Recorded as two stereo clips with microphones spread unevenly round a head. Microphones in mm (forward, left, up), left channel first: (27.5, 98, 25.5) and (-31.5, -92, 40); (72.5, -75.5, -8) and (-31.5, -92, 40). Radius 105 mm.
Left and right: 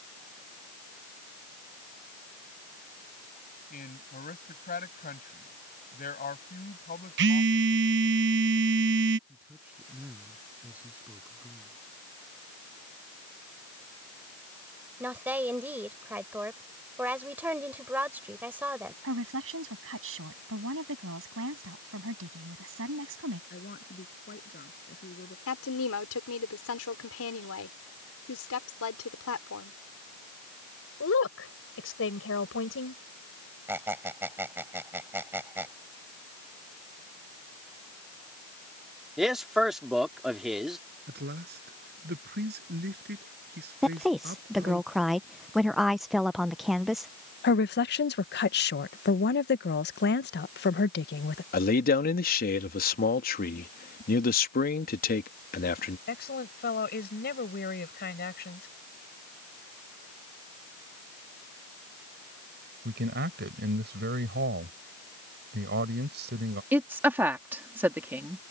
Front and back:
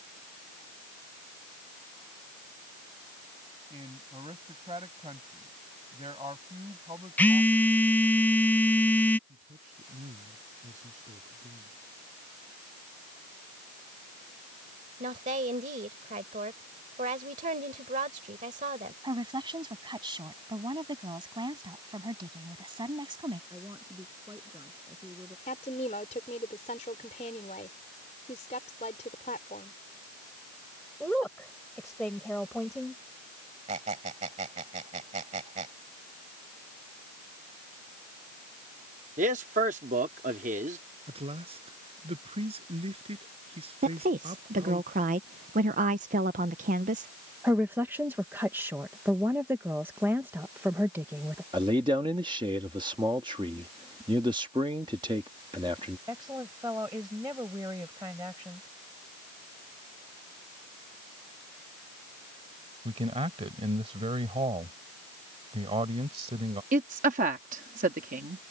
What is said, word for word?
In aristocratic countries, there are few public He touched it nearly as he spoke again. Not they, indeed, cried Thorpe, for as we turned into Broad Street, I saw them. Her reflections were cut short, for one of the girls glanced up from her digging with a sudden exclamation. I want to be quite done if we were to... Captain Nemo took me to the central companionway, whose steps led to the platform. Look! Exclaimed Carol, pointing. This first book of his... At last, the prince lifted his face, face up... the girl cried, when her eyes fell upon the canvas. Her reflections were cut short, for one of the girls glanced up from her digging with... I lay down in the shade of a small tree near the spring to take an afternoon... Excellent fellow is never weary of kind actions. We can act it in this very hall. The audience sitting... It's a fact, said the king.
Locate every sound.
3.7 s a man speaking: 125° left
7.2 s a phone buzzing: 75° right
9.3 s a man speaking: 170° left
15.0 s a woman speaking: 170° left
19.0 s a woman speaking: 130° right
23.5 s a woman speaking: 120° left
25.5 s a woman speaking: 60° left
31.0 s a woman speaking: 100° left
33.7 s a squeak: 175° left
39.2 s a man speaking: 165° left
41.1 s a man speaking: 150° right
43.8 s a woman speaking: 160° left
47.4 s a woman speaking: 100° left
51.5 s a man speaking: 115° left
56.1 s a woman speaking: 115° left
62.9 s a man speaking: 145° right
66.7 s a woman speaking: 170° left